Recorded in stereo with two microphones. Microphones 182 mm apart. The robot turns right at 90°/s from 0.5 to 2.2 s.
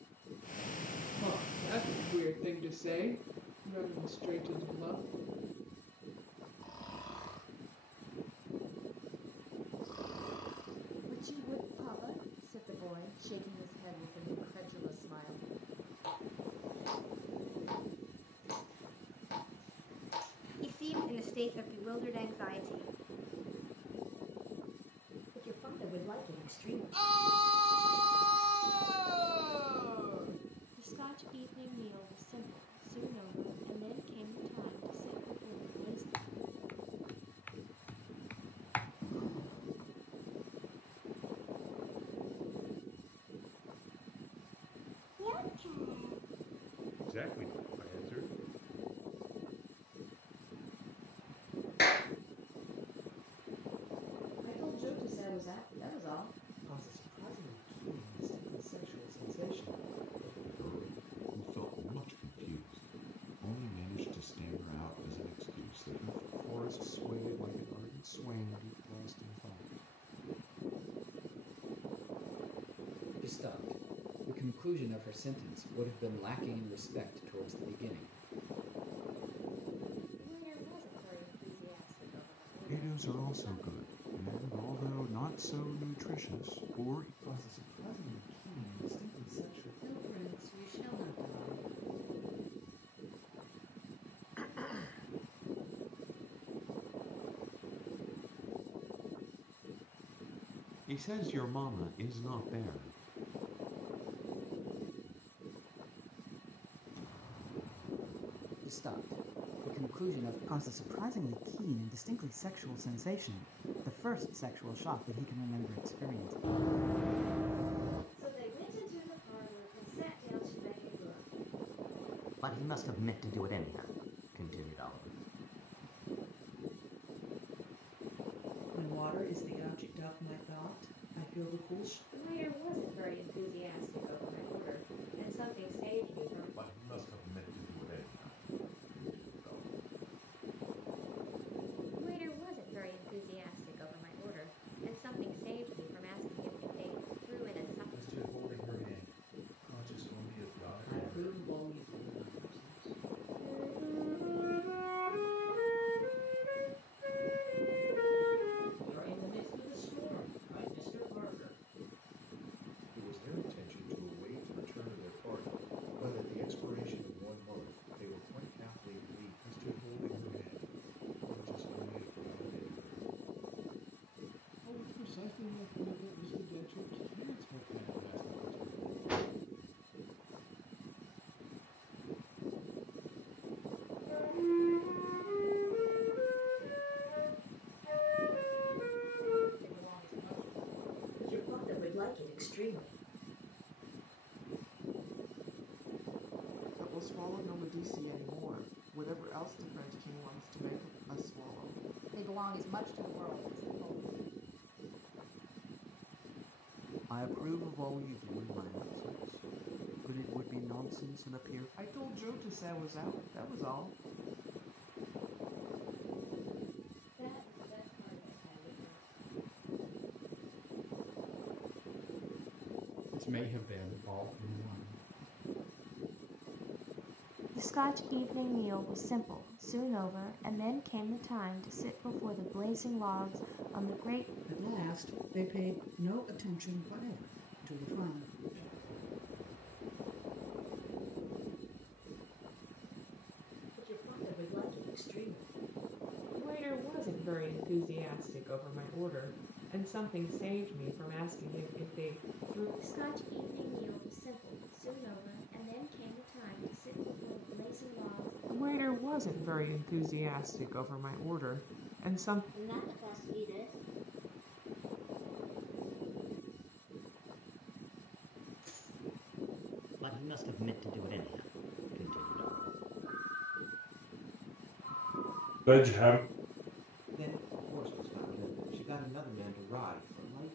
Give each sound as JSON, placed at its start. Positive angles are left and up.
{"t": 1.2, "sound": "a woman speaking", "azimuth_deg": 135, "distance_m": 3.0}
{"t": 6.6, "sound": "snoring", "side_deg": 20, "distance_m": 3.0}
{"t": 11.1, "sound": "a woman speaking", "side_deg": -20, "distance_m": 2.0}
{"t": 16.0, "sound": "a running tap", "side_deg": 60, "distance_m": 7.0}
{"t": 20.6, "sound": "a woman speaking", "side_deg": 5, "distance_m": 2.5}
{"t": 25.4, "sound": "a woman speaking", "side_deg": 10, "distance_m": 5.0}
{"t": 26.9, "sound": "a scream", "side_deg": -30, "distance_m": 1.1}
{"t": 30.8, "sound": "a woman speaking", "side_deg": -35, "distance_m": 1.6}
{"t": 36.1, "sound": "typing on a keyboard", "side_deg": 10, "distance_m": 0.5}
{"t": 39.0, "sound": "a drawer", "side_deg": 20, "distance_m": 0.7}
{"t": 45.2, "sound": "a child speaking", "side_deg": -30, "distance_m": 0.9}
{"t": 47.0, "sound": "a man speaking", "side_deg": -5, "distance_m": 2.5}
{"t": 51.8, "sound": "a clap", "side_deg": 65, "distance_m": 2.0}
{"t": 54.4, "sound": "a woman speaking", "side_deg": 20, "distance_m": 2.5}
{"t": 56.6, "sound": "a man speaking", "side_deg": -30, "distance_m": 5.5}
{"t": 60.5, "sound": "a man speaking", "side_deg": 35, "distance_m": 1.9}
{"t": 66.3, "sound": "a man speaking", "side_deg": 20, "distance_m": 1.4}
{"t": 73.2, "sound": "a man speaking", "side_deg": -60, "distance_m": 3.0}
{"t": 80.2, "sound": "a woman speaking", "side_deg": -20, "distance_m": 3.5}
{"t": 82.7, "sound": "a man speaking", "side_deg": 15, "distance_m": 1.1}
{"t": 87.2, "sound": "a man speaking", "side_deg": 35, "distance_m": 4.5}
{"t": 89.8, "sound": "a woman speaking", "side_deg": 60, "distance_m": 3.0}
{"t": 94.4, "sound": "throat clearing", "side_deg": 5, "distance_m": 1.2}
{"t": 100.9, "sound": "a man speaking", "side_deg": 0, "distance_m": 1.2}
{"t": 107.0, "sound": "an explosion", "side_deg": 20, "distance_m": 2.0}
{"t": 108.7, "sound": "a man speaking", "side_deg": -15, "distance_m": 1.4}
{"t": 110.5, "sound": "a man speaking", "side_deg": -15, "distance_m": 1.0}
{"t": 116.4, "sound": "running footsteps", "side_deg": 30, "distance_m": 0.9}
{"t": 118.1, "sound": "a woman speaking", "side_deg": 80, "distance_m": 9.5}
{"t": 122.4, "sound": "a man speaking", "side_deg": 15, "distance_m": 1.6}
{"t": 128.8, "sound": "a woman speaking", "side_deg": 55, "distance_m": 4.5}
{"t": 132.1, "sound": "a woman speaking", "side_deg": 50, "distance_m": 8.5}
{"t": 136.6, "sound": "a man speaking", "side_deg": 20, "distance_m": 6.5}
{"t": 141.9, "sound": "a woman speaking", "side_deg": -5, "distance_m": 2.5}
{"t": 147.9, "sound": "a man speaking", "side_deg": 80, "distance_m": 9.5}
{"t": 150.9, "sound": "a man speaking", "side_deg": 75, "distance_m": 5.0}
{"t": 153.4, "sound": "a flute", "side_deg": -55, "distance_m": 4.0}
{"t": 158.8, "sound": "a man speaking", "side_deg": 80, "distance_m": 7.5}
{"t": 162.9, "sound": "a man speaking", "side_deg": -60, "distance_m": 6.0}
{"t": 169.4, "sound": "a man speaking", "side_deg": 60, "distance_m": 3.0}
{"t": 174.7, "sound": "a man speaking", "side_deg": 30, "distance_m": 1.4}
{"t": 179.1, "sound": "a whoosh", "side_deg": -5, "distance_m": 3.0}
{"t": 184.1, "sound": "a flute", "side_deg": 55, "distance_m": 6.0}
{"t": 189.6, "sound": "a woman speaking", "side_deg": 80, "distance_m": 7.0}
{"t": 191.2, "sound": "a woman speaking", "side_deg": 80, "distance_m": 7.0}
{"t": 196.8, "sound": "a woman speaking", "side_deg": -20, "distance_m": 1.7}
{"t": 202.2, "sound": "a woman speaking", "side_deg": -20, "distance_m": 1.3}
{"t": 207.1, "sound": "a man speaking", "side_deg": -15, "distance_m": 1.0}
{"t": 211.8, "sound": "a woman speaking", "side_deg": -15, "distance_m": 1.3}
{"t": 217.2, "sound": "a woman speaking", "side_deg": 45, "distance_m": 7.5}
{"t": 223.1, "sound": "a man speaking", "side_deg": -45, "distance_m": 2.5}
{"t": 227.6, "sound": "a woman speaking", "side_deg": -15, "distance_m": 1.1}
{"t": 234.5, "sound": "a woman speaking", "side_deg": -50, "distance_m": 2.0}
{"t": 238.5, "sound": "an explosion", "side_deg": 80, "distance_m": 9.0}
{"t": 243.8, "sound": "a woman speaking", "side_deg": 80, "distance_m": 6.0}
{"t": 246.3, "sound": "a woman speaking", "side_deg": -5, "distance_m": 3.0}
{"t": 252.8, "sound": "a woman speaking", "side_deg": 60, "distance_m": 3.5}
{"t": 258.5, "sound": "a woman speaking", "side_deg": -20, "distance_m": 1.2}
{"t": 262.5, "sound": "a woman speaking", "side_deg": -35, "distance_m": 4.5}
{"t": 268.6, "sound": "a dropped coin", "side_deg": -55, "distance_m": 5.0}
{"t": 270.0, "sound": "a man speaking", "side_deg": -45, "distance_m": 1.7}
{"t": 272.1, "sound": "a ringtone", "side_deg": 60, "distance_m": 6.5}
{"t": 275.7, "sound": "hammering", "side_deg": -60, "distance_m": 4.0}
{"t": 277.2, "sound": "a man speaking", "side_deg": -35, "distance_m": 2.0}